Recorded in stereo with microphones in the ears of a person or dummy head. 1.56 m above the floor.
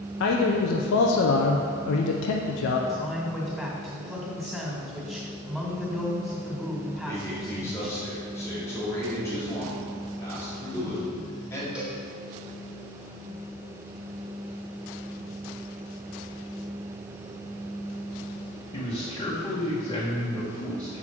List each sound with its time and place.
0.2 s a man speaking: 80° left, 0.7 m
2.9 s a man speaking: centre (ahead or behind), 1.9 m
7.1 s a man speaking: 15° left (ahead or behind), 3 m
11.8 s a cowbell: 10° right (ahead or behind), 2.0 m
18.7 s a man speaking: 20° left (ahead or behind), 1.2 m